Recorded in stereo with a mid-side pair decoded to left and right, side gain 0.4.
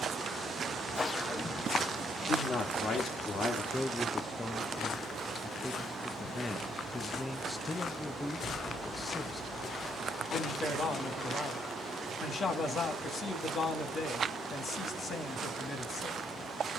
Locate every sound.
1.0 s a whoosh: 35° left, 0.8 m
2.3 s a man speaking: 55° left, 1.6 m
3.7 s a man speaking: 15° left, 0.7 m
6.2 s a man speaking: 25° left, 1.0 m
8.4 s an explosion: 70° left, 2 m
10.3 s a man speaking: 60° left, 2 m